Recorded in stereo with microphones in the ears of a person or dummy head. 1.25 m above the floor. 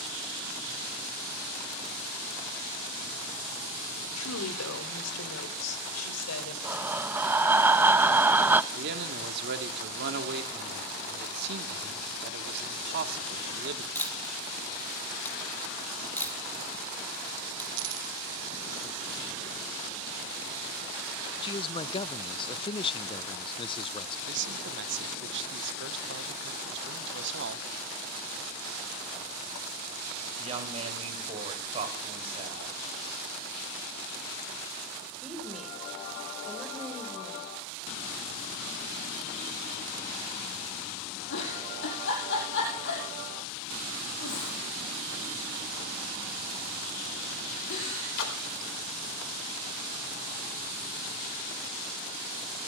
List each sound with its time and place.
4.2 s a woman speaking: 85° left, 4 m
6.6 s breathing: 5° right (ahead or behind), 0.6 m
8.7 s a man speaking: 60° right (ahead or behind), 2.5 m
13.9 s a camera shutter: 10° left (ahead or behind), 6 m
17.8 s a dropped coin: 65° right (ahead or behind), 1.6 m
21.4 s a man speaking: 25° left (ahead or behind), 0.6 m
24.3 s a man speaking: 65° right (ahead or behind), 1.2 m
30.4 s a woman speaking: 35° right (ahead or behind), 7 m
35.2 s a woman speaking: 5° right (ahead or behind), 5.5 m
41.3 s a giggle: 65° left (ahead or behind), 9 m
48.2 s a splash: 70° left (ahead or behind), 5 m